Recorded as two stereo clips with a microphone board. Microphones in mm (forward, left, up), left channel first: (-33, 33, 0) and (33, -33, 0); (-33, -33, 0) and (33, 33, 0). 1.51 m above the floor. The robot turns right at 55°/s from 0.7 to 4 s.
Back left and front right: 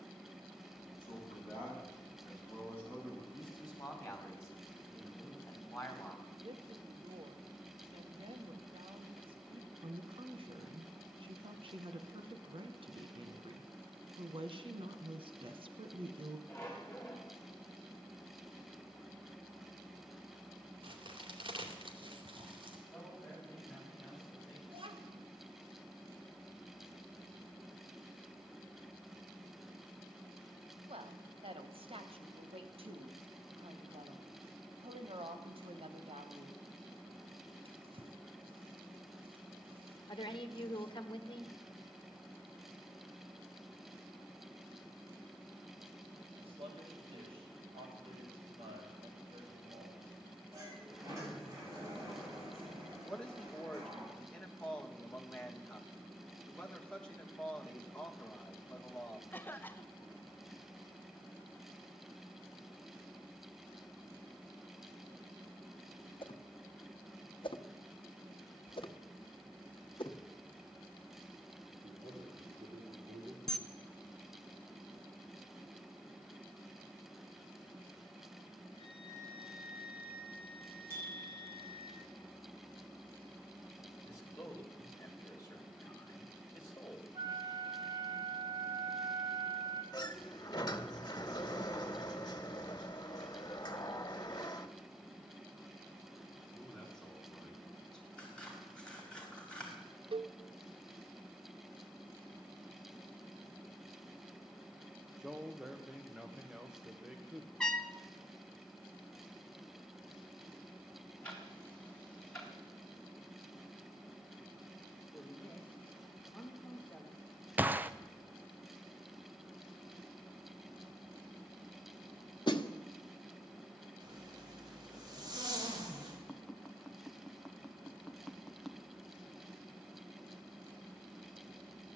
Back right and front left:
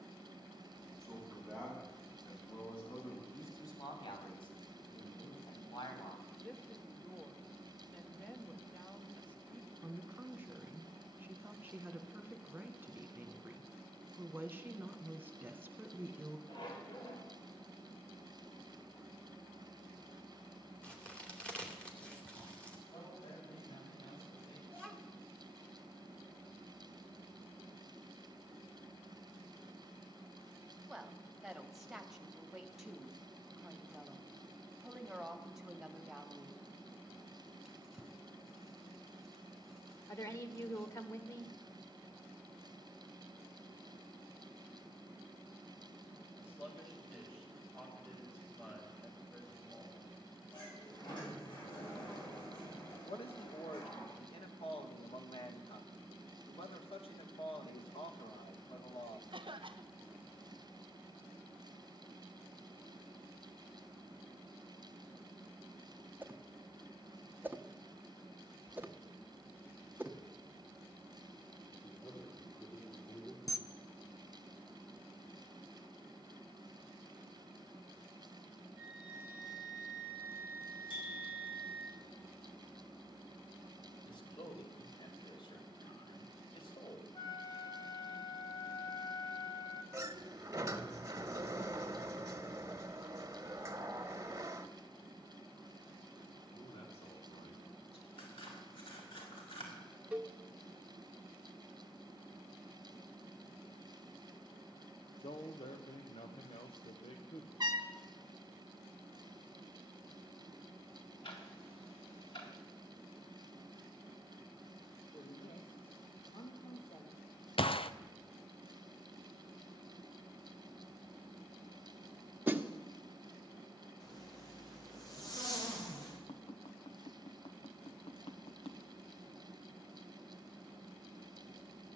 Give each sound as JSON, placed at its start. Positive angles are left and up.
{"t": 1.0, "sound": "a man speaking", "azimuth_deg": 105, "distance_m": 10.0}
{"t": 3.3, "sound": "a man speaking", "azimuth_deg": 160, "distance_m": 4.0}
{"t": 6.3, "sound": "a woman speaking", "azimuth_deg": -60, "distance_m": 1.4}
{"t": 9.8, "sound": "a woman speaking", "azimuth_deg": -25, "distance_m": 1.6}
{"t": 16.5, "sound": "a squeak", "azimuth_deg": -160, "distance_m": 4.0}
{"t": 20.8, "sound": "a crack", "azimuth_deg": -60, "distance_m": 2.5}
{"t": 22.9, "sound": "a man speaking", "azimuth_deg": -140, "distance_m": 9.0}
{"t": 24.7, "sound": "a child speaking", "azimuth_deg": -60, "distance_m": 2.5}
{"t": 30.9, "sound": "a woman speaking", "azimuth_deg": -40, "distance_m": 2.0}
{"t": 37.6, "sound": "a drawer", "azimuth_deg": -50, "distance_m": 3.5}
{"t": 40.1, "sound": "a woman speaking", "azimuth_deg": 170, "distance_m": 1.6}
{"t": 46.4, "sound": "a man speaking", "azimuth_deg": -65, "distance_m": 8.5}
{"t": 50.5, "sound": "a sliding door", "azimuth_deg": -100, "distance_m": 10.0}
{"t": 53.0, "sound": "a man speaking", "azimuth_deg": -145, "distance_m": 2.5}
{"t": 59.3, "sound": "a cough", "azimuth_deg": 70, "distance_m": 1.0}
{"t": 66.2, "sound": "a whoosh", "azimuth_deg": 115, "distance_m": 1.0}
{"t": 71.7, "sound": "a man speaking", "azimuth_deg": -75, "distance_m": 5.0}
{"t": 73.5, "sound": "a camera shutter", "azimuth_deg": -145, "distance_m": 0.8}
{"t": 78.8, "sound": "a flute", "azimuth_deg": -70, "distance_m": 6.0}
{"t": 80.9, "sound": "a bicycle bell", "azimuth_deg": -105, "distance_m": 10.0}
{"t": 84.0, "sound": "a man speaking", "azimuth_deg": -165, "distance_m": 3.5}
{"t": 87.1, "sound": "a flute", "azimuth_deg": -95, "distance_m": 2.5}
{"t": 89.9, "sound": "a sliding door", "azimuth_deg": 100, "distance_m": 1.5}
{"t": 96.5, "sound": "a man speaking", "azimuth_deg": -140, "distance_m": 5.5}
{"t": 98.2, "sound": "scissors", "azimuth_deg": -145, "distance_m": 5.0}
{"t": 100.1, "sound": "a cowbell", "azimuth_deg": -30, "distance_m": 0.7}
{"t": 105.2, "sound": "a man speaking", "azimuth_deg": -130, "distance_m": 1.3}
{"t": 107.6, "sound": "a trumpet", "azimuth_deg": 55, "distance_m": 0.9}
{"t": 111.2, "sound": "ticking", "azimuth_deg": -150, "distance_m": 4.5}
{"t": 115.1, "sound": "a man speaking", "azimuth_deg": -150, "distance_m": 2.5}
{"t": 117.6, "sound": "a gunshot", "azimuth_deg": -115, "distance_m": 0.7}
{"t": 122.5, "sound": "a snare drum", "azimuth_deg": 110, "distance_m": 1.1}
{"t": 124.0, "sound": "a zipper", "azimuth_deg": -90, "distance_m": 4.0}
{"t": 126.3, "sound": "tapping", "azimuth_deg": -135, "distance_m": 1.1}